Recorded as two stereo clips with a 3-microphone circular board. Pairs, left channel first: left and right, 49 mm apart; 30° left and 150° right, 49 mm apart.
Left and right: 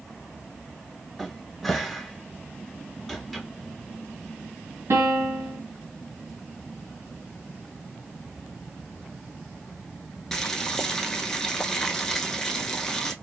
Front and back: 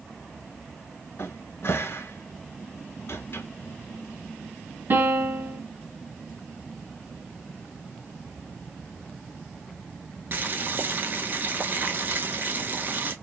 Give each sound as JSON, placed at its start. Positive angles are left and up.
{"t": 1.2, "sound": "a cupboard door", "azimuth_deg": 5, "distance_m": 0.6}
{"t": 4.9, "sound": "a piano", "azimuth_deg": -110, "distance_m": 1.9}
{"t": 10.3, "sound": "boiling", "azimuth_deg": 170, "distance_m": 0.7}